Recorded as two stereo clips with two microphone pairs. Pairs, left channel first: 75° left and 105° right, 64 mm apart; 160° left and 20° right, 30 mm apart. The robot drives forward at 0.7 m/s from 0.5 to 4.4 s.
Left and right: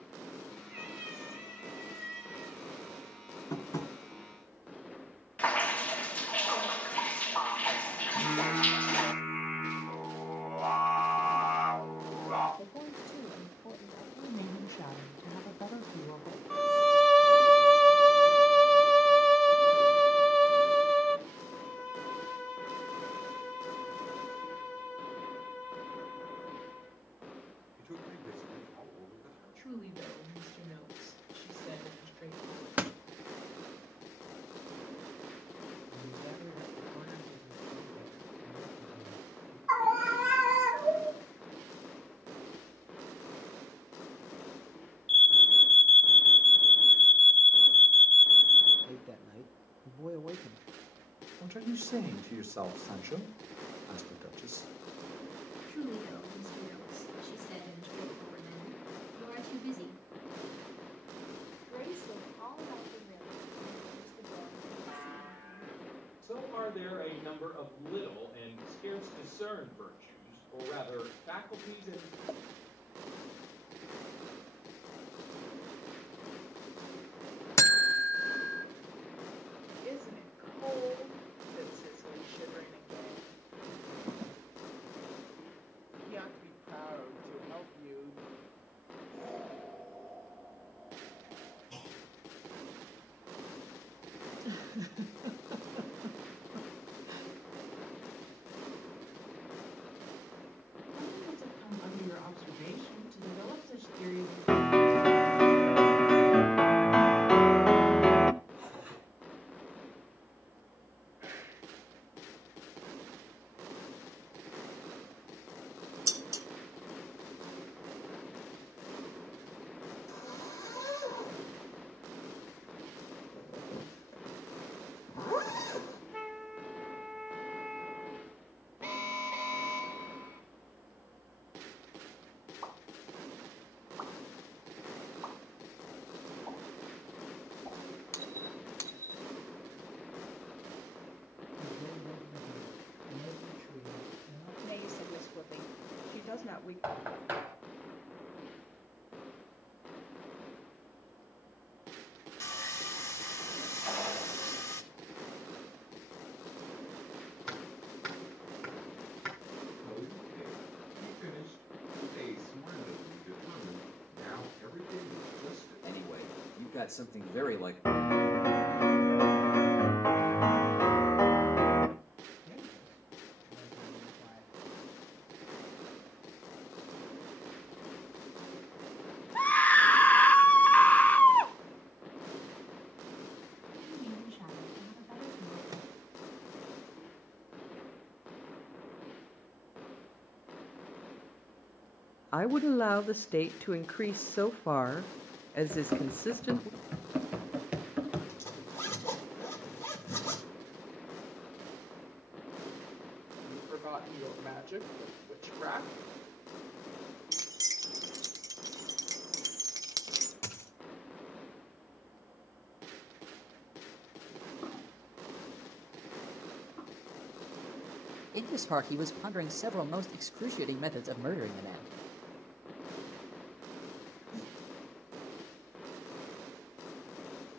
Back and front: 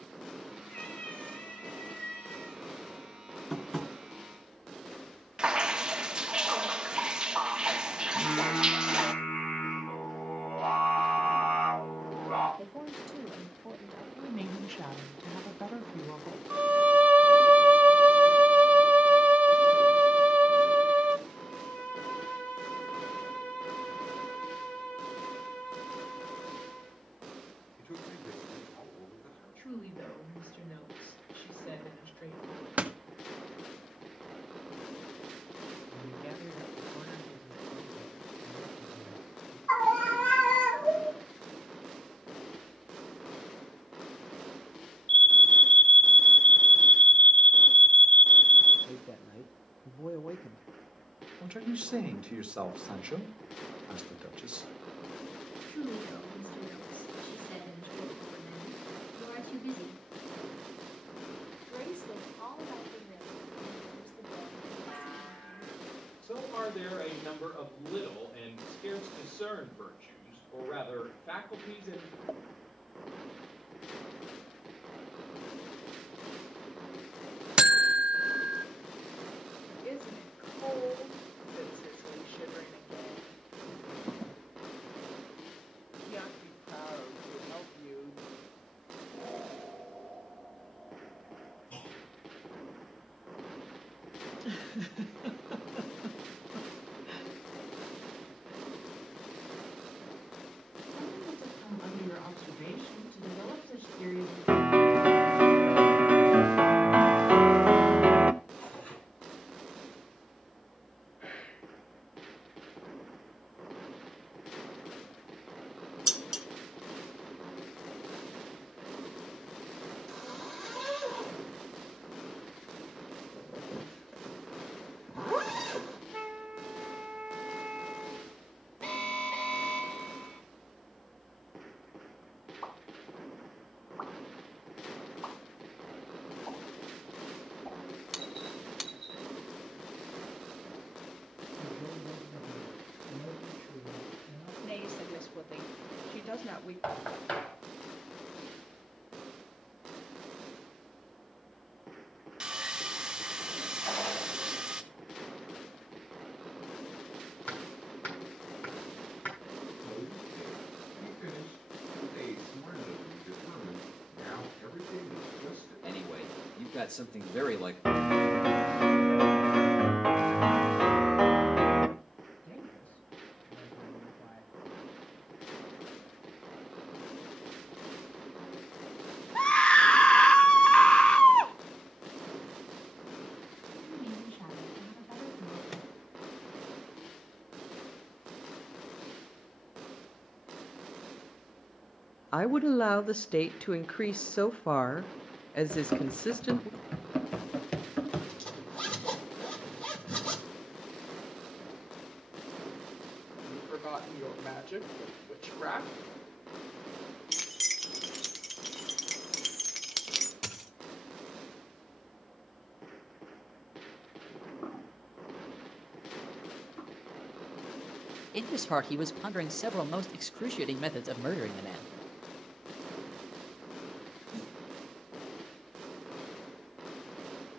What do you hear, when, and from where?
0.7 s a cat meowing: straight behind, 4.5 m
3.5 s tapping: 75° left, 2.5 m; by 3.9 s 80° left, 2.5 m
5.4 s dripping: 25° left, 0.9 m
8.1 s singing: 160° left, 8 m
12.6 s a woman speaking: 70° left, 1.9 m
14.2 s a woman speaking: 80° left, 1.2 m
16.5 s a violin: 15° right, 0.5 m
21.3 s a violin: 170° left, 9 m
27.8 s a man speaking: 175° right, 4.5 m
29.6 s a woman speaking: 165° left, 6.5 m
32.8 s a door slam: 45° right, 0.9 m
35.9 s a man speaking: 115° right, 1.6 m
39.7 s a scream: straight behind, 3.5 m
45.1 s an alarm: 160° left, 1.3 m
48.9 s a man speaking: straight behind, 0.8 m
51.4 s a man speaking: 65° right, 1.4 m
55.7 s a woman speaking: 165° left, 9.5 m
61.7 s a woman speaking: 135° left, 3 m
64.9 s a buzzer: 175° right, 5 m
66.2 s a man speaking: 140° left, 3 m
72.3 s a pop: 160° left, 0.8 m
77.6 s a buzzer: 40° left, 0.7 m
79.8 s a woman speaking: straight behind, 3.5 m
83.7 s footsteps: 125° right, 1.6 m
86.1 s a woman speaking: 165° right, 1.5 m
89.1 s an explosion: 155° left, 9 m
91.7 s a clunk: 160° left, 1.2 m
94.3 s a giggle: 110° right, 1.1 m
101.0 s a woman speaking: 155° left, 6.5 m
104.5 s a piano: straight ahead, 0.6 m
108.6 s tearing paper: 175° right, 6 m
111.2 s whispering: 155° right, 0.7 m
116.1 s dishes clattering: 85° right, 0.9 m
120.1 s a zipper: 85° left, 2.5 m
126.1 s a flute: 25° right, 0.6 m
128.8 s an alarm: 160° right, 1.9 m
132.6 s a pop: 160° right, 2.5 m
138.1 s a squeak: 70° left, 1.5 m
141.6 s a man speaking: 175° right, 8.5 m
144.6 s a woman speaking: 115° left, 1.9 m
146.8 s knocking: 165° right, 4 m
152.4 s sawing: 40° left, 1.2 m
153.8 s a gunshot: 145° left, 3.5 m
157.5 s hammering: 155° left, 6.5 m
159.8 s a man speaking: 160° left, 9 m
165.8 s a man speaking: 110° left, 2 m
167.8 s a piano: 65° left, 1.5 m
172.4 s a man speaking: 175° right, 9 m
179.3 s a scream: 130° left, 0.7 m
183.8 s a woman speaking: 165° left, 10 m
185.7 s a microwave: 110° right, 0.6 m
192.3 s a woman speaking: 125° left, 0.6 m
195.7 s running footsteps: 75° right, 1.2 m; by 198.2 s 170° right, 1.7 m
198.3 s a zipper: 120° left, 2.0 m
203.4 s a woman speaking: 145° right, 2 m
207.3 s keys jangling: 110° right, 0.6 m
210.4 s a dropped coin: 75° left, 1.6 m
214.3 s footsteps: 160° left, 7 m; by 217.2 s 170° left, 11 m
218.3 s a man speaking: 125° right, 0.6 m
224.3 s a snare drum: 85° left, 2.5 m